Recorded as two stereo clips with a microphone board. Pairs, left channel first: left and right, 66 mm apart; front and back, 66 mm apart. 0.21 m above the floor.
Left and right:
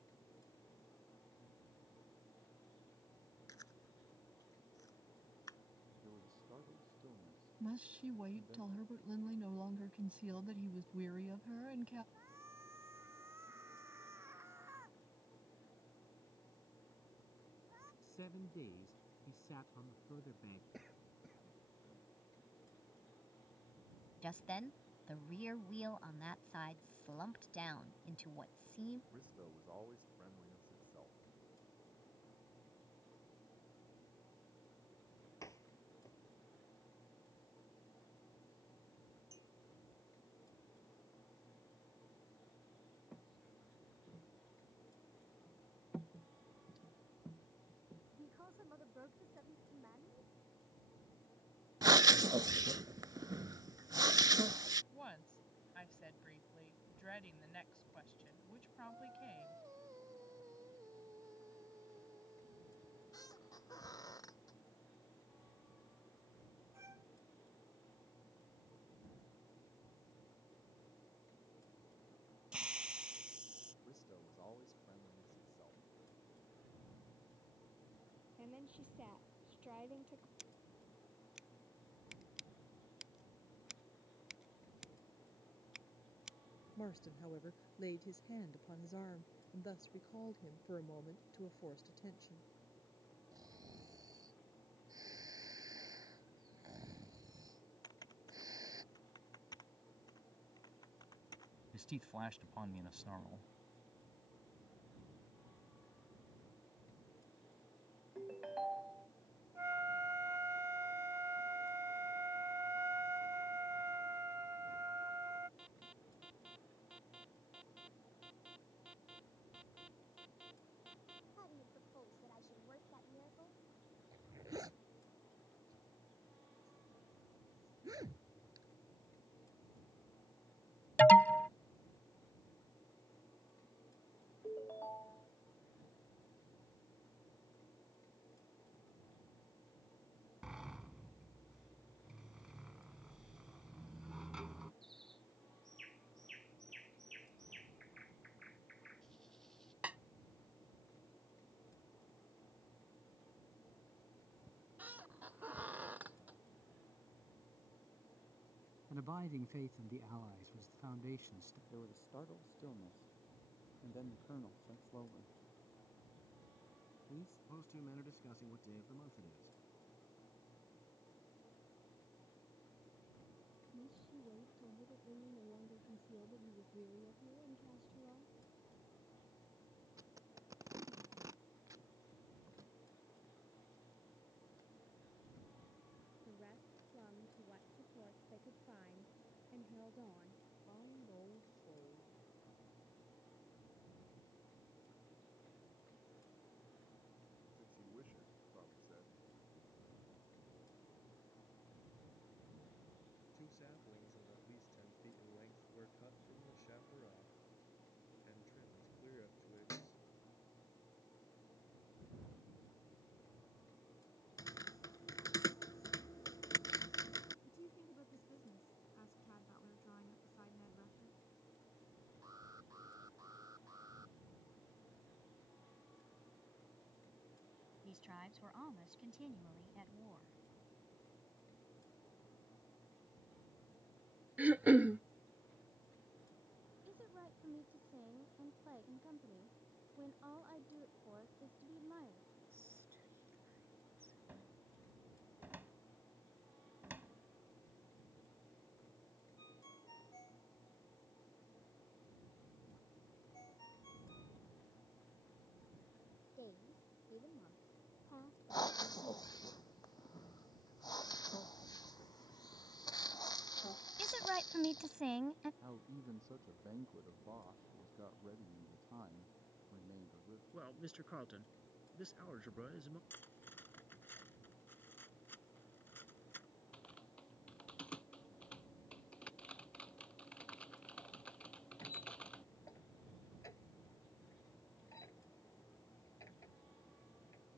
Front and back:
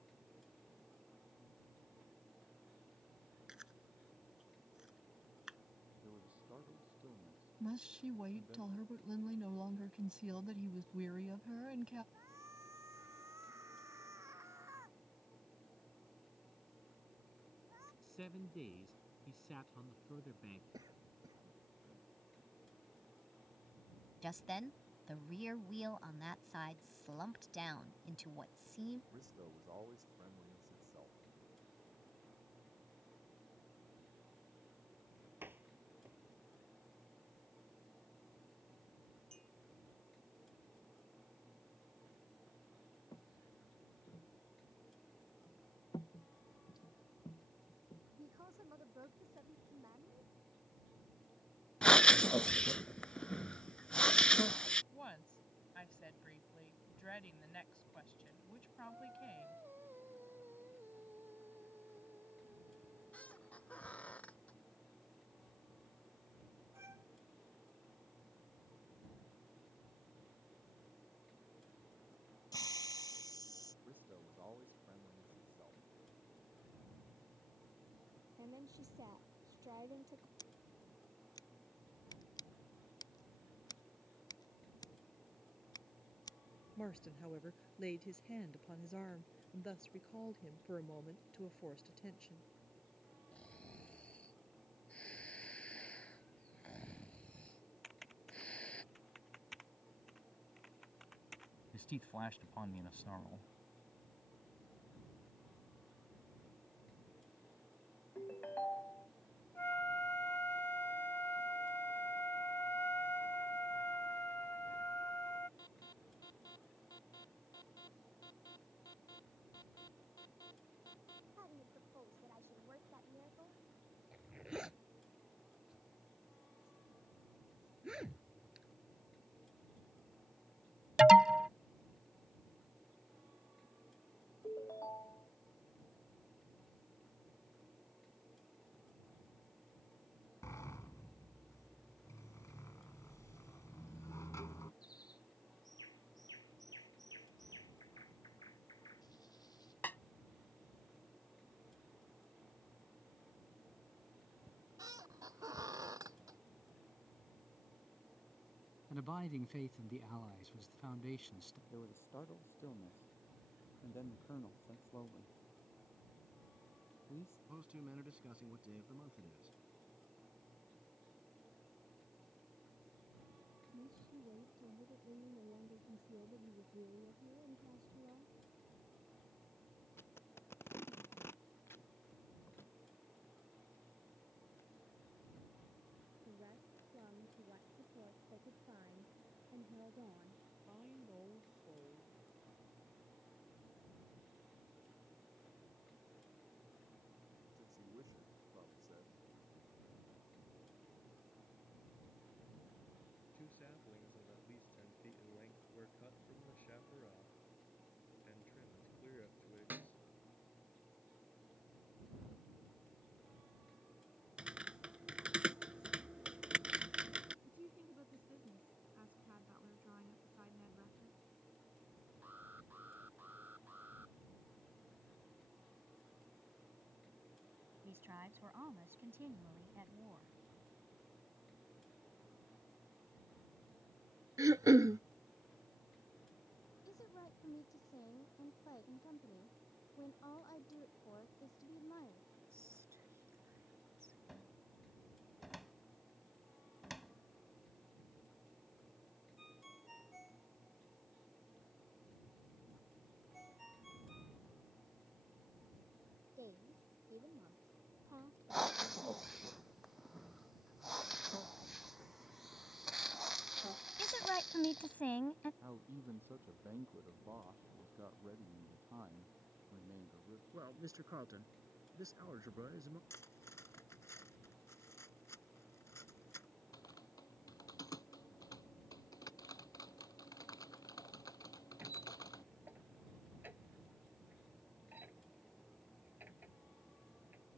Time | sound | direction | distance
3.5 | chewing | 100° left | ?
6.0 | a man speaking | 110° right | ?
7.6 | a woman speaking | 125° right | ?
12.1 | a shout | 140° right | ?
18.0 | a man speaking | 85° left | ?
20.7 | a cough | 175° right | ?
24.2 | a woman speaking | 80° left | ?
29.1 | a man speaking | 160° right | ?
35.4 | a door slam | 125° left | ?
39.3 | a clink | 75° left | ?
43.1 | footsteps | straight ahead | ?
48.1 | a woman speaking | 150° right | ?
51.8 | breathing | 75° right | ?
54.9 | a woman speaking | 40° left | ?
58.8 | singing | 125° right | ?
62.8 | a squeak | 65° left | ?
66.7 | a violin | 135° right | ?
72.5 | a hiss | 15° right | ?
73.8 | a man speaking | 120° left | ?
78.4 | a woman speaking | 160° right | ?
80.4 | scissors | 10° right | ?
86.8 | a woman speaking | 75° left | ?
93.3 | snoring | 70° right | ?
97.8 | typing on a keyboard | 85° left | ?
101.7 | a man speaking | 25° right | ?
108.2 | a ringtone | 20° right | ?
109.5 | a flute | 50° right | ?
115.6 | an alarm | 10° right | ?
121.4 | a woman speaking | 125° left | ?
124.1 | a zipper | 105° right | ?
131.0 | an alarm | 115° left | ?
134.4 | a ringtone | 40° left | ?
140.4 | a sliding door | 15° right | ?
144.8 | a bird | 10° left | ?
149.8 | a snare drum | 40° right | ?
154.5 | a squeak | 150° right | ?
158.9 | a man speaking | 90° right | ?
161.7 | a man speaking | 50° left | ?
167.5 | a man speaking | 115° left | ?
173.7 | a woman speaking | 175° right | ?
180.0 | tape being pulled | 55° right | ?
186.2 | a woman speaking | 165° right | ?
190.7 | a woman speaking | 100° left | ?
197.6 | a man speaking | 160° right | ?
203.3 | a man speaking | 60° left | ?
209.7 | a snare drum | 120° left | ?
214.4 | typing on a keyboard | 105° left | ?
217.4 | a woman speaking | 120° left | ?
222.2 | an alarm | 120° right | ?
227.8 | a woman speaking | 160° right | ?
234.4 | throat clearing | 155° right | ?
236.8 | a woman speaking | 25° right | ?
242.5 | whispering | 135° right | ?
244.3 | a cupboard door | 95° right | ?
249.4 | a ringtone | 95° left | ?
256.4 | a woman speaking | 135° left | ?
258.5 | breathing | 95° left | ?
264.0 | a woman speaking | 25° right | ?
265.6 | a man speaking | 125° right | ?
270.5 | a man speaking | 165° right | ?
273.1 | cutlery clinking | 35° left | ?
276.7 | typing on a keyboard | 20° left | ?
281.8 | a squeak | 120° left | ?